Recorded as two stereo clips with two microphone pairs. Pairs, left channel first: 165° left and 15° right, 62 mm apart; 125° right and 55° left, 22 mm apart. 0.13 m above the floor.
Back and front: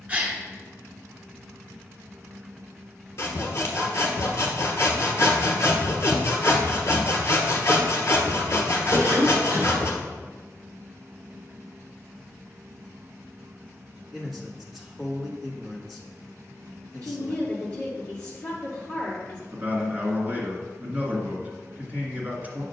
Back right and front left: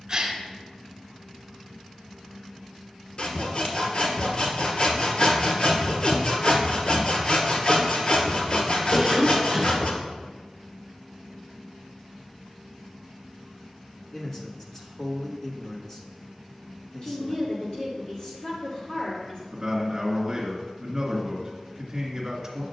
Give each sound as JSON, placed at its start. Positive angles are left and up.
{"t": 0.1, "sound": "a gasp", "azimuth_deg": 30, "distance_m": 0.9}
{"t": 3.2, "sound": "sawing", "azimuth_deg": -160, "distance_m": 1.2}
{"t": 8.9, "sound": "a cough", "azimuth_deg": -45, "distance_m": 3.0}
{"t": 14.1, "sound": "a man speaking", "azimuth_deg": -105, "distance_m": 1.1}
{"t": 17.0, "sound": "a woman speaking", "azimuth_deg": -135, "distance_m": 1.9}
{"t": 19.5, "sound": "a man speaking", "azimuth_deg": 10, "distance_m": 1.7}